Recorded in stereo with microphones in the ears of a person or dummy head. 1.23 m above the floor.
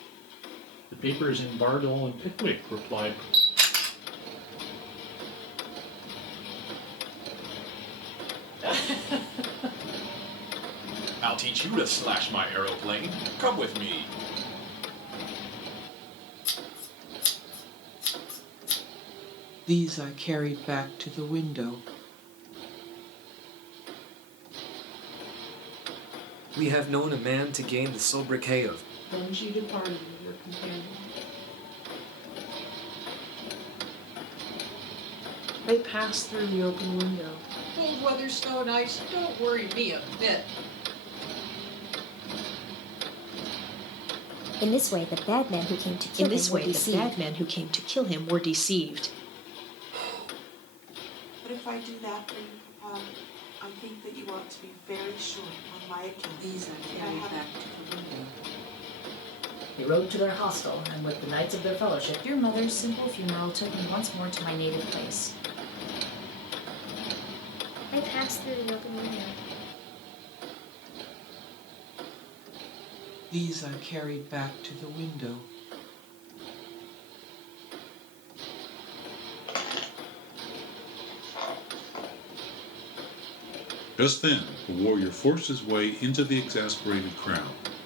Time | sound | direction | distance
0.9 | a man speaking | 60° left (ahead or behind) | 1.2 m
3.3 | a camera shutter | 70° right (ahead or behind) | 2.5 m
8.6 | a giggle | 5° right (ahead or behind) | 0.8 m
11.2 | a man speaking | 45° right (ahead or behind) | 1.1 m
16.4 | scissors | 60° left (ahead or behind) | 1.0 m
19.7 | a woman speaking | 5° right (ahead or behind) | 0.6 m
26.6 | a man speaking | 65° right (ahead or behind) | 0.6 m
29.1 | a woman speaking | 50° left (ahead or behind) | 1.0 m
35.7 | a woman speaking | centre (ahead or behind) | 1.1 m
37.8 | a woman speaking | 55° right (ahead or behind) | 1.9 m
44.6 | a woman speaking | 15° left (ahead or behind) | 0.5 m
46.2 | a woman speaking | centre (ahead or behind) | 0.7 m
49.9 | whispering | 45° right (ahead or behind) | 0.6 m
51.4 | a woman speaking | 10° left (ahead or behind) | 2 m
56.4 | a woman speaking | 75° right (ahead or behind) | 1.6 m
59.8 | a man speaking | 80° left | 1.1 m
62.2 | a woman speaking | 70° left (ahead or behind) | 0.9 m
67.9 | a woman speaking | 50° left (ahead or behind) | 0.7 m
73.3 | a woman speaking | centre (ahead or behind) | 1.6 m
79.5 | a squeak | 20° left (ahead or behind) | 0.7 m
84.0 | a man speaking | 40° left (ahead or behind) | 0.7 m